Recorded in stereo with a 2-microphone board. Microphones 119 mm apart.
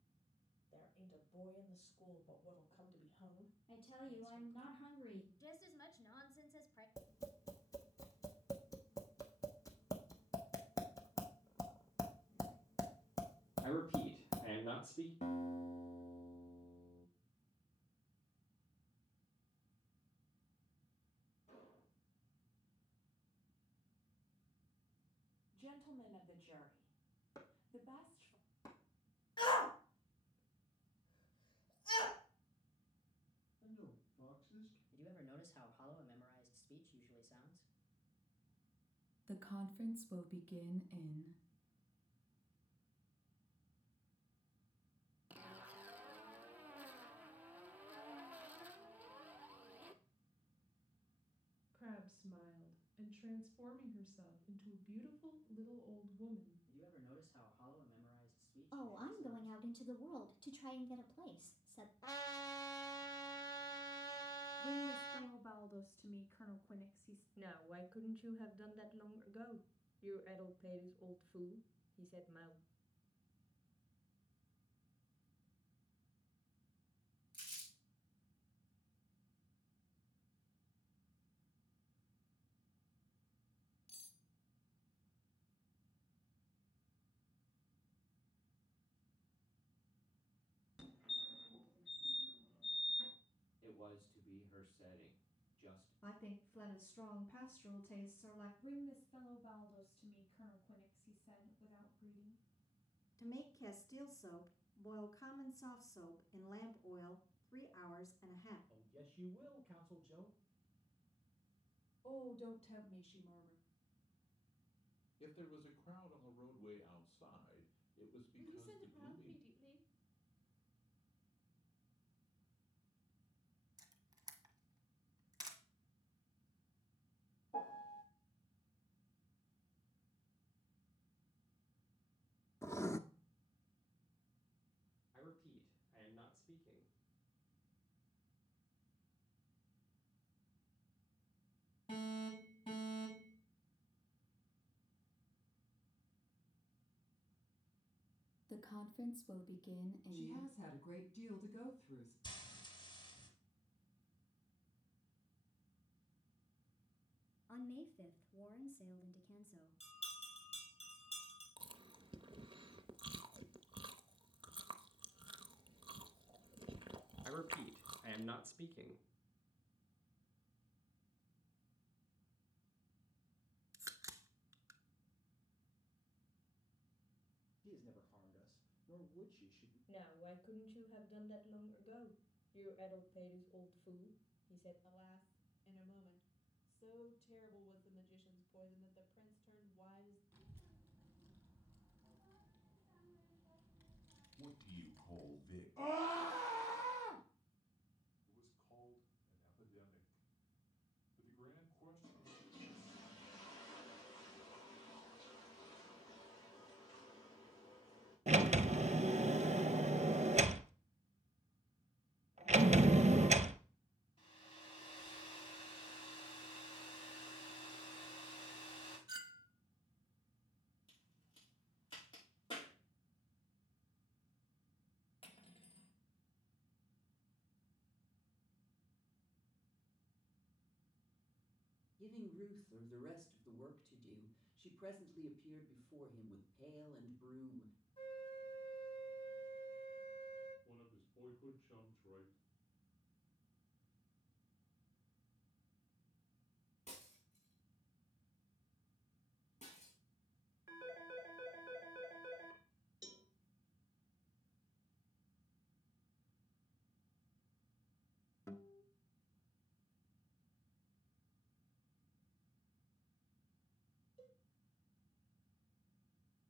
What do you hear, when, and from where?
0.7 s a woman speaking: 60° left (ahead or behind), 5 m; by 4.7 s 65° left (ahead or behind), 3 m
3.7 s a woman speaking: 50° left (ahead or behind), 2.5 m
5.4 s a woman speaking: 30° left (ahead or behind), 1.5 m
7.0 s tapping: 30° left (ahead or behind), 1.3 m
13.6 s a man speaking: 45° left (ahead or behind), 4.5 m
15.2 s a guitar: 80° left, 1.2 m
21.5 s an explosion: 70° left (ahead or behind), 7 m
25.5 s a woman speaking: 50° left (ahead or behind), 7.5 m
27.4 s chopping: 30° left (ahead or behind), 2 m
29.4 s a shout: 40° left (ahead or behind), 2 m
33.6 s a man speaking: 40° left (ahead or behind), 6.5 m
34.9 s a man speaking: 20° left (ahead or behind), 2.5 m
39.3 s a woman speaking: 20° right (ahead or behind), 1.4 m
45.3 s a zipper: 15° right (ahead or behind), 0.9 m
51.7 s a woman speaking: 10° right (ahead or behind), 2.5 m
56.7 s a man speaking: 40° left (ahead or behind), 6 m
58.7 s a woman speaking: 40° left (ahead or behind), 3 m
62.0 s a trumpet: 30° left (ahead or behind), 1.3 m
64.6 s a woman speaking: 20° left (ahead or behind), 1.1 m
67.4 s a woman speaking: 10° right (ahead or behind), 1.3 m
77.3 s crumpling: 40° left (ahead or behind), 5 m
83.9 s cutlery clinking: 60° left (ahead or behind), 1.6 m
90.8 s a fire alarm: 5° right (ahead or behind), 2.5 m
93.6 s a man speaking: 50° left (ahead or behind), 7.5 m
96.0 s a woman speaking: 15° left (ahead or behind), 2 m
98.6 s a woman speaking: 55° left (ahead or behind), 3 m
103.2 s a woman speaking: 30° left (ahead or behind), 1.3 m
108.7 s a man speaking: 10° right (ahead or behind), 2 m
112.0 s a woman speaking: 55° left (ahead or behind), 5 m
115.2 s a man speaking: 55° left (ahead or behind), 3.5 m
118.4 s a woman speaking: 5° left (ahead or behind), 3 m
123.8 s a camera shutter: 35° right (ahead or behind), 1.4 m
127.5 s a piano: 45° left (ahead or behind), 3 m
132.6 s writing: 25° left (ahead or behind), 0.6 m
135.1 s a man speaking: 5° left (ahead or behind), 3 m
141.9 s an alarm: 45° left (ahead or behind), 8 m
148.5 s a woman speaking: 35° left (ahead or behind), 2 m
150.1 s a woman speaking: 65° left (ahead or behind), 5 m
152.2 s frying: 40° left (ahead or behind), 2 m
157.5 s a woman speaking: 15° left (ahead or behind), 1.6 m
159.8 s a bell: 60° left (ahead or behind), 2.5 m
161.6 s chewing: 45° right (ahead or behind), 0.5 m
167.2 s a man speaking: 20° right (ahead or behind), 1.1 m
173.7 s a crack: 25° right (ahead or behind), 0.6 m
177.6 s a man speaking: 35° left (ahead or behind), 4.5 m
179.9 s a woman speaking: 55° left (ahead or behind), 2.5 m
184.8 s a woman speaking: 60° left (ahead or behind), 3 m
190.3 s a child speaking: 20° right (ahead or behind), 2.5 m
194.4 s a man speaking: 35° left (ahead or behind), 2 m
195.8 s a scream: 25° left (ahead or behind), 3 m
198.3 s a man speaking: 60° left (ahead or behind), 7 m
202.0 s a toilet flushing: 35° left (ahead or behind), 2.5 m
208.3 s a sliding door: 70° right (ahead or behind), 0.5 m
214.2 s a hair dryer: 45° left (ahead or behind), 7.5 m
219.1 s a clink: 35° right (ahead or behind), 0.8 m
220.9 s a crack: 40° left (ahead or behind), 6 m
225.2 s cutlery clinking: 55° left (ahead or behind), 1.7 m
232.0 s a woman speaking: 10° left (ahead or behind), 4 m
238.0 s a flute: 50° left (ahead or behind), 1.8 m
240.7 s a man speaking: 50° left (ahead or behind), 4 m
246.9 s breaking glass: 70° left (ahead or behind), 5 m
250.7 s a phone ringing: 30° right (ahead or behind), 2 m
253.0 s a cowbell: 30° right (ahead or behind), 1.1 m
258.5 s a guitar: 25° left (ahead or behind), 0.9 m
264.2 s a cowbell: 45° left (ahead or behind), 2 m